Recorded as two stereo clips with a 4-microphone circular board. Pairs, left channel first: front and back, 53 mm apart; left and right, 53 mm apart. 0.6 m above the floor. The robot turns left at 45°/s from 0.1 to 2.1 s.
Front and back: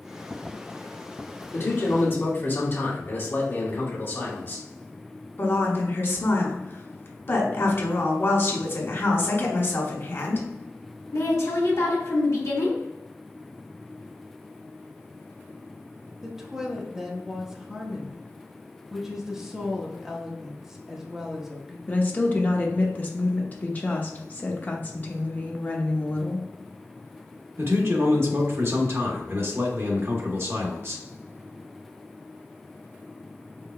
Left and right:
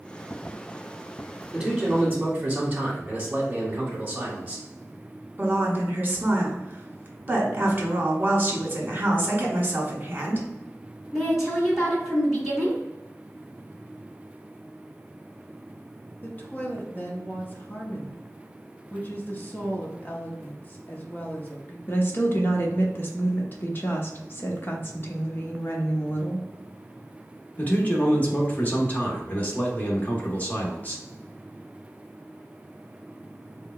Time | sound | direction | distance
1.5 | a man speaking | 5° right | 1.8 m
5.4 | a woman speaking | 35° right | 1.5 m
11.1 | a woman speaking | straight ahead | 1.5 m
16.2 | a woman speaking | 105° left | 1.0 m
21.9 | a woman speaking | 50° left | 0.9 m
27.6 | a man speaking | 145° left | 1.1 m